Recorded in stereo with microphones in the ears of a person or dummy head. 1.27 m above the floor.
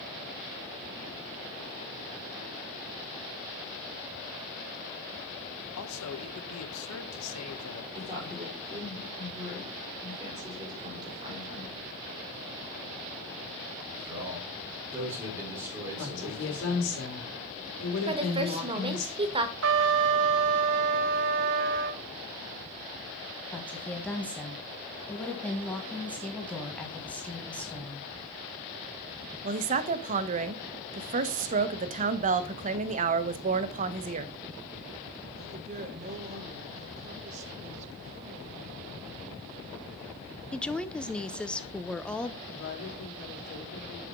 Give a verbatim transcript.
Also, it would be absurd to say that without the convert differences would come to five hundred. After all, those who have been destroyed so we For the first moment, he thought. But if he had done so, it would have been locking the stable door after the stable storm. While he sat there pondering, the first stroke of the town bell proclaiming the hour was borne upon his ear. He joined his nieces, who were all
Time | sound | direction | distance
5.8 | a man speaking | 85° left | 1.2 m
7.9 | a woman speaking | 20° right (ahead or behind) | 4 m
13.9 | a man speaking | 15° right (ahead or behind) | 4 m
16.0 | a woman speaking | 85° left | 3 m
18.1 | a woman speaking | 30° right (ahead or behind) | 1.2 m
19.6 | a trumpet | 70° right (ahead or behind) | 0.9 m
23.5 | a woman speaking | 5° left (ahead or behind) | 1.6 m
29.4 | a woman speaking | 40° right (ahead or behind) | 0.8 m
35.4 | a woman speaking | 35° right (ahead or behind) | 1.3 m
40.5 | a woman speaking | 5° left (ahead or behind) | 0.6 m
42.5 | a woman speaking | 90° left | 2.5 m